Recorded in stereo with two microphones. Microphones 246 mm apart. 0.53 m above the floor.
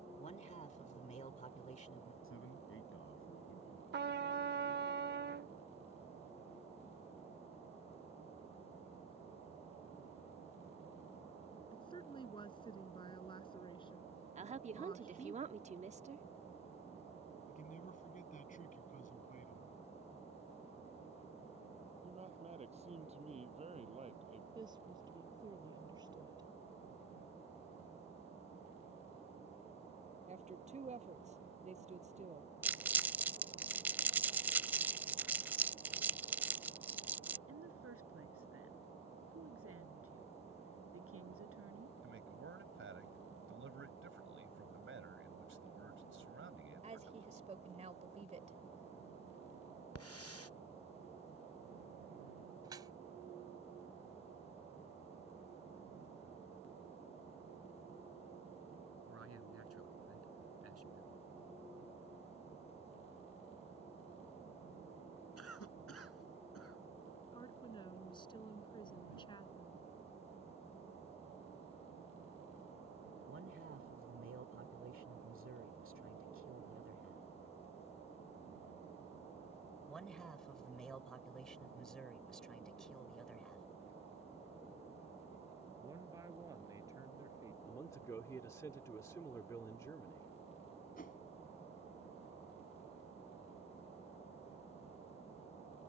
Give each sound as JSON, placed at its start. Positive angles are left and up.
{"t": 0.2, "sound": "a man speaking", "side_deg": 25}
{"t": 2.2, "sound": "a man speaking", "side_deg": 60}
{"t": 3.9, "sound": "a trumpet", "side_deg": -45}
{"t": 11.7, "sound": "a woman speaking", "side_deg": 20}
{"t": 14.3, "sound": "a woman speaking", "side_deg": -30}
{"t": 17.5, "sound": "a man speaking", "side_deg": 30}
{"t": 22.0, "sound": "a man speaking", "side_deg": -25}
{"t": 24.6, "sound": "a woman speaking", "side_deg": -15}
{"t": 30.3, "sound": "a woman speaking", "side_deg": -25}
{"t": 32.6, "sound": "crumpling", "side_deg": -10}
{"t": 37.5, "sound": "a woman speaking", "side_deg": -70}
{"t": 42.0, "sound": "a man speaking", "side_deg": -55}
{"t": 46.8, "sound": "a woman speaking", "side_deg": -30}
{"t": 50.0, "sound": "a hiss", "side_deg": 70}
{"t": 52.6, "sound": "dripping", "side_deg": -15}
{"t": 59.1, "sound": "a man speaking", "side_deg": -70}
{"t": 65.4, "sound": "a cough", "side_deg": 75}
{"t": 67.3, "sound": "a woman speaking", "side_deg": 20}
{"t": 73.3, "sound": "a man speaking", "side_deg": -60}
{"t": 79.9, "sound": "a man speaking", "side_deg": 5}
{"t": 85.8, "sound": "a man speaking", "side_deg": -15}
{"t": 87.7, "sound": "a man speaking", "side_deg": 15}
{"t": 91.0, "sound": "a whoosh", "side_deg": 35}